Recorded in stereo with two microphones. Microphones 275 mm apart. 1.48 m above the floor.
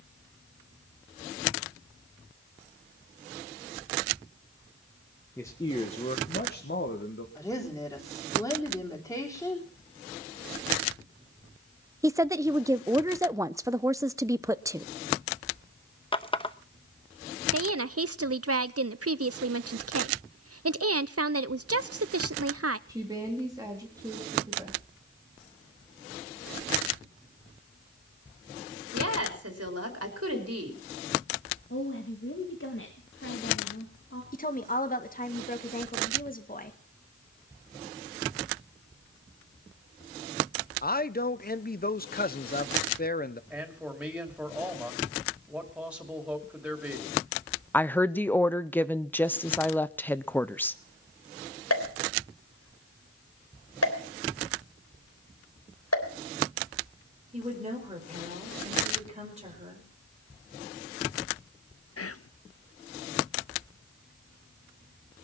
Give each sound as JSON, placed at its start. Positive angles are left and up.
{"t": 5.4, "sound": "a man speaking", "side_deg": 10, "distance_m": 1.4}
{"t": 7.3, "sound": "a woman speaking", "side_deg": 15, "distance_m": 3.5}
{"t": 12.0, "sound": "a woman speaking", "side_deg": -10, "distance_m": 0.6}
{"t": 16.1, "sound": "a running tap", "side_deg": 20, "distance_m": 0.7}
{"t": 17.5, "sound": "a woman speaking", "side_deg": -65, "distance_m": 0.7}
{"t": 22.9, "sound": "a woman speaking", "side_deg": -15, "distance_m": 3.0}
{"t": 28.9, "sound": "a woman speaking", "side_deg": -65, "distance_m": 4.0}
{"t": 31.7, "sound": "a woman speaking", "side_deg": 50, "distance_m": 2.0}
{"t": 34.3, "sound": "a woman speaking", "side_deg": 35, "distance_m": 1.8}
{"t": 40.8, "sound": "a man speaking", "side_deg": 35, "distance_m": 0.7}
{"t": 43.5, "sound": "a man speaking", "side_deg": -5, "distance_m": 2.5}
{"t": 47.7, "sound": "a woman speaking", "side_deg": 5, "distance_m": 0.7}
{"t": 51.7, "sound": "a pop", "side_deg": 70, "distance_m": 3.5}
{"t": 57.3, "sound": "a woman speaking", "side_deg": -25, "distance_m": 5.0}
{"t": 62.0, "sound": "whispering", "side_deg": 60, "distance_m": 0.6}